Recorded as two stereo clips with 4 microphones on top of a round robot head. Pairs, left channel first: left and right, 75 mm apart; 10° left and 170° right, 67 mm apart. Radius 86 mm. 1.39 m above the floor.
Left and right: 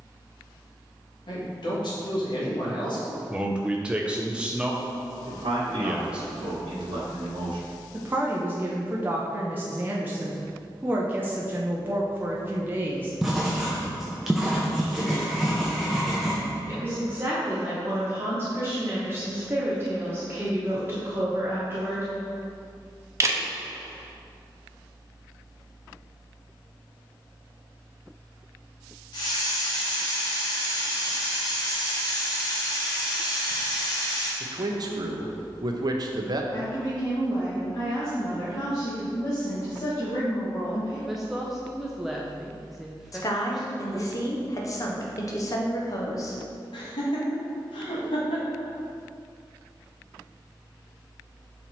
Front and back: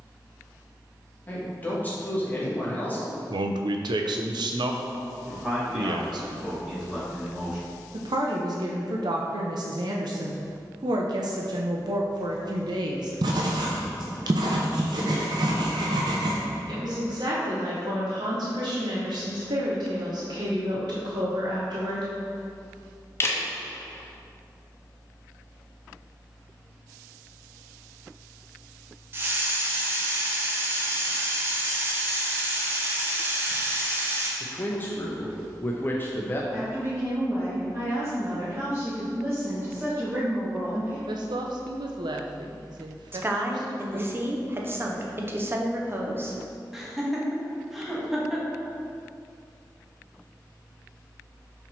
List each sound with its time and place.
1.3 s a man speaking: 75° left, 2.5 m
3.3 s a man speaking: 165° right, 0.6 m
5.3 s a man speaking: 95° right, 1.5 m
7.9 s a woman speaking: 155° right, 0.7 m
13.2 s writing: 175° right, 0.7 m
16.7 s a woman speaking: 155° right, 1.2 m
23.2 s a camera shutter: 40° right, 1.0 m
29.1 s a hiss: 135° left, 0.8 m
34.4 s a man speaking: 55° right, 0.8 m
36.5 s a woman speaking: 140° left, 1.5 m
41.1 s a woman speaking: 175° right, 0.6 m
43.1 s a woman speaking: 135° left, 1.1 m
46.7 s laughter: 105° left, 1.6 m